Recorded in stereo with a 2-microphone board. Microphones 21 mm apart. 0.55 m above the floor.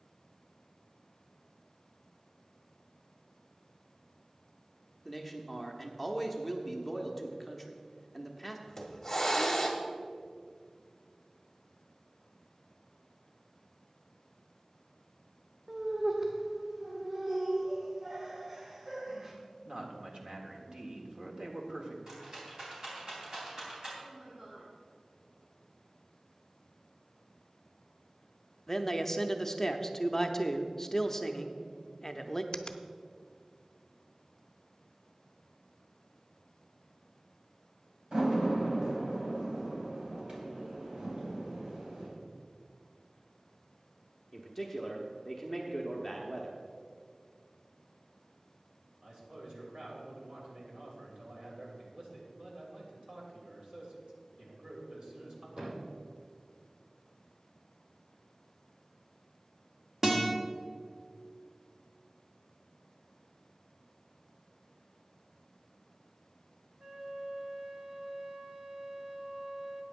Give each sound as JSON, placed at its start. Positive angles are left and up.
{"t": 5.0, "sound": "a man speaking", "side_deg": 0, "distance_m": 1.2}
{"t": 8.7, "sound": "a hiss", "side_deg": 15, "distance_m": 1.5}
{"t": 15.7, "sound": "laughter", "side_deg": -25, "distance_m": 1.0}
{"t": 19.6, "sound": "a man speaking", "side_deg": -45, "distance_m": 1.7}
{"t": 22.1, "sound": "a rattle", "side_deg": -40, "distance_m": 3.5}
{"t": 24.0, "sound": "a woman speaking", "side_deg": -50, "distance_m": 4.5}
{"t": 28.7, "sound": "a man speaking", "side_deg": 20, "distance_m": 0.7}
{"t": 32.5, "sound": "a finger snap", "side_deg": 45, "distance_m": 0.5}
{"t": 38.1, "sound": "a door slam", "side_deg": -55, "distance_m": 3.0}
{"t": 44.3, "sound": "a man speaking", "side_deg": 0, "distance_m": 1.1}
{"t": 49.0, "sound": "a man speaking", "side_deg": -50, "distance_m": 3.0}
{"t": 55.6, "sound": "a thud", "side_deg": -55, "distance_m": 4.5}
{"t": 60.0, "sound": "a guitar", "side_deg": -25, "distance_m": 1.5}
{"t": 66.8, "sound": "a flute", "side_deg": -35, "distance_m": 0.9}